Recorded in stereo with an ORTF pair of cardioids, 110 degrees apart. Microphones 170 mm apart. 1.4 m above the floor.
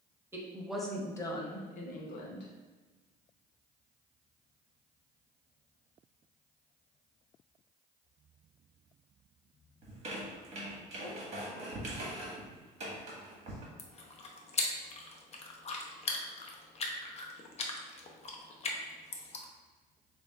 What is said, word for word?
It wasn't done in England.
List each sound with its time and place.
0.3 s a woman speaking: 15° right, 1.3 m; by 2.5 s 75° left, 1.1 m
9.8 s a squeak: 40° right, 1.7 m
13.8 s chewing: 35° left, 0.7 m